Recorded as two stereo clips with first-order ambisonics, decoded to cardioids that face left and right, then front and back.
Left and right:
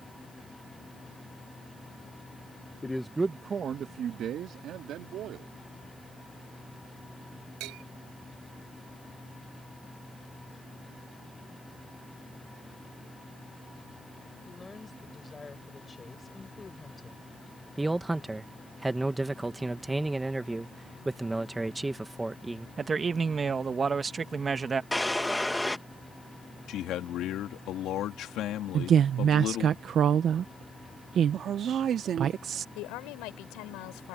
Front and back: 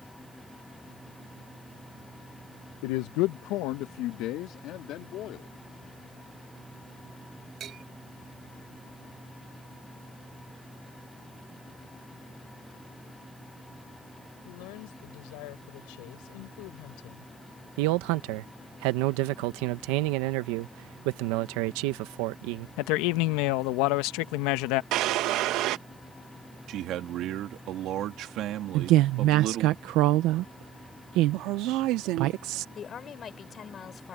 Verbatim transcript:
It is good corned a few days and then boiled. The old hunter had no difficulty in obtaining an interview with the military chief of Fort E. At their evening meal, the water was strictly measured at. She had reared a large family. Again, mascot crawled up in the horizon. The army might be ten miles far.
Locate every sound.
2.8 s a man speaking: 15° left; by 5.5 s 45° right
7.6 s a bell: 125° right
14.4 s a woman speaking: 15° left
17.8 s a man speaking: 175° right
22.8 s a man speaking: 15° right
24.9 s a drawer: 175° left
26.7 s a man speaking: 135° left
28.7 s a woman speaking: 150° right
31.3 s a woman speaking: 150° right
32.8 s a woman speaking: 65° left